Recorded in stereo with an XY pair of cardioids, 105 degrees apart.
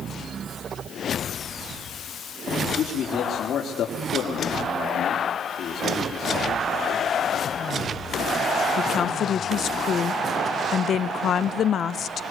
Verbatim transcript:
We should be getting some more stuff equivalent. He comforted his crew and then climbed the mast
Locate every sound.
2.8 s a man speaking: 50° left, 4.5 m
8.8 s a woman speaking: 55° left, 1.0 m